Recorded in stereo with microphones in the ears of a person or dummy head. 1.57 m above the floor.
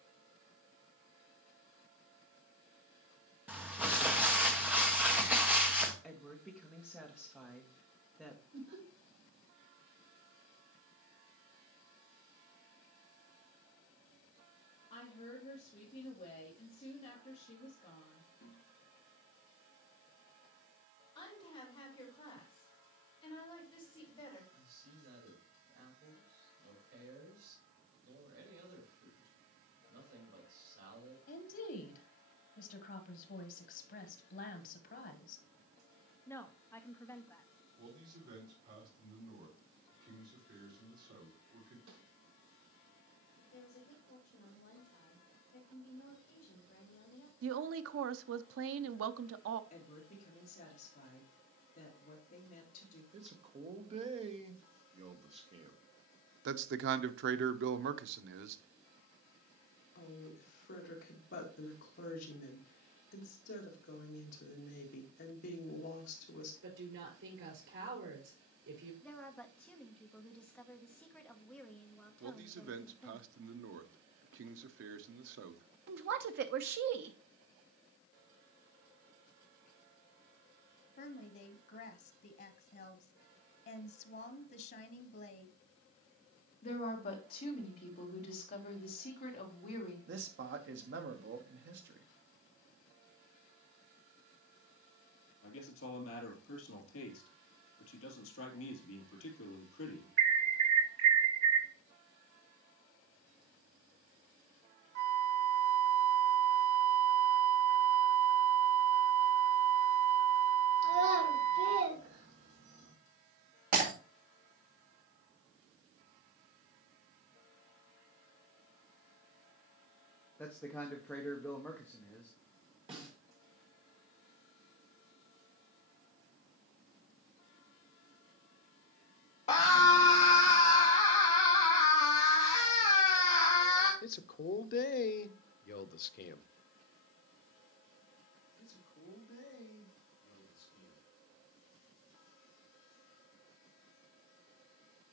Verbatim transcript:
Edward, becoming satisfied that I heard her sweeping away, and soon after she was gone. I'm to have half your class, and I like this seat better. I see neither apples, nor pears, nor any other fruit. Nothing but salad. Indeed. Mister Cropper's voice expressed bland surprise. No, I can prevent that. While these events passed in the north, the king's affairs in the south were continued. There was a good fortune on one side. There can be no occasion for any on the other. The only course was plain and welcome to all. Edward, becoming satisfied that what they meant to do. It's a cold day, yelled the scamp. That's the kind of trader Bill Murkison is. Oh, if Frederick had but been a clergyman, instead of going into the Navy and being lost to us. But do not think us cowards. If you... There are but too many people who discover the secret of wearying while telling. While these events passed in the north, the king's affairs in the south. And what if it were she? Firmly they grasped the axe helves and swung the shining blade. There are but too many people who discover the secret of wearying. This spot is memorable in history. I guess it's all a matter of personal taste, but she doesn't strike me as being particularly pretty. That's the kind of trader Bill Murkison is. It's a cold day, yelled the scamp. It's a cold day, yelled the scamp.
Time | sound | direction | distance
3.5 | crumpling | centre (ahead or behind) | 0.9 m
6.0 | a woman speaking | 5° left (ahead or behind) | 1.7 m
8.5 | laughter | 60° right (ahead or behind) | 5.5 m
14.9 | a woman speaking | 40° left (ahead or behind) | 2 m
18.4 | a toilet flushing | 70° left (ahead or behind) | 2.5 m
21.1 | a woman speaking | 30° left (ahead or behind) | 4.5 m
24.5 | a man speaking | 80° right | 4 m
31.3 | a woman speaking | 70° left (ahead or behind) | 1.1 m
36.3 | a woman speaking | 20° left (ahead or behind) | 0.6 m
37.8 | a man speaking | 45° right (ahead or behind) | 5 m
41.9 | a snare drum | 60° right (ahead or behind) | 4.5 m
43.4 | a woman speaking | 75° left (ahead or behind) | 2.5 m
47.4 | a woman speaking | 70° right (ahead or behind) | 0.6 m
49.7 | a woman speaking | 55° left (ahead or behind) | 2 m
53.1 | a man speaking | 25° right (ahead or behind) | 1.0 m
56.5 | a man speaking | 65° right (ahead or behind) | 0.7 m
60.0 | a woman speaking | 60° left (ahead or behind) | 1.9 m
66.6 | a woman speaking | 85° right | 5 m
69.0 | a woman speaking | 10° left (ahead or behind) | 0.9 m
72.2 | a man speaking | 65° right (ahead or behind) | 0.7 m
75.9 | a woman speaking | 55° right (ahead or behind) | 0.8 m
81.0 | a woman speaking | 55° left (ahead or behind) | 0.9 m
86.6 | a woman speaking | 55° left (ahead or behind) | 1.5 m
90.1 | a man speaking | 55° right (ahead or behind) | 1.0 m
95.4 | a man speaking | 85° left | 3 m
100.2 | an alarm | 70° right (ahead or behind) | 5.5 m
105.0 | a flute | 50° right (ahead or behind) | 0.7 m
110.8 | a child speaking | 70° right (ahead or behind) | 4.5 m
113.7 | breaking glass | 40° right (ahead or behind) | 1.9 m
120.4 | a man speaking | 15° left (ahead or behind) | 0.9 m
122.9 | a snare drum | 20° right (ahead or behind) | 1.9 m
129.5 | a scream | 40° left (ahead or behind) | 1.0 m
134.0 | a man speaking | 55° left (ahead or behind) | 0.5 m
138.6 | a man speaking | 80° left | 3 m